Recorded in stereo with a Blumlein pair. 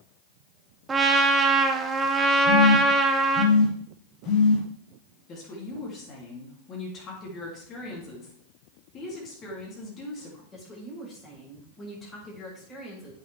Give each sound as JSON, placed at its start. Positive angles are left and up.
{"t": 0.9, "sound": "a trumpet", "azimuth_deg": -15, "distance_m": 0.8}
{"t": 2.5, "sound": "a phone buzzing", "azimuth_deg": 40, "distance_m": 1.7}
{"t": 5.3, "sound": "a woman speaking", "azimuth_deg": 30, "distance_m": 3.0}
{"t": 10.5, "sound": "a woman speaking", "azimuth_deg": 25, "distance_m": 5.5}